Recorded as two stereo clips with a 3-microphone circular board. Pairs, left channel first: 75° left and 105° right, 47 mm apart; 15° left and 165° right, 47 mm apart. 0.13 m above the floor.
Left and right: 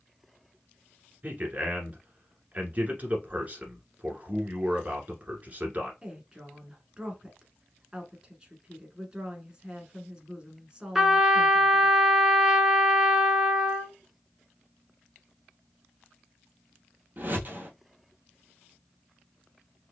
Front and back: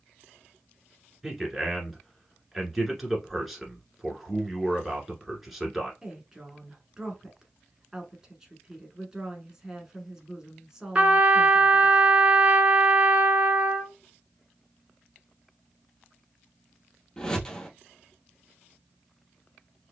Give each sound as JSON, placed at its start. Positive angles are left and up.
{"t": 1.2, "sound": "a man speaking", "azimuth_deg": -80, "distance_m": 1.3}
{"t": 6.0, "sound": "a woman speaking", "azimuth_deg": -115, "distance_m": 1.1}
{"t": 10.9, "sound": "a trumpet", "azimuth_deg": 180, "distance_m": 1.1}
{"t": 17.2, "sound": "a whoosh", "azimuth_deg": -60, "distance_m": 0.9}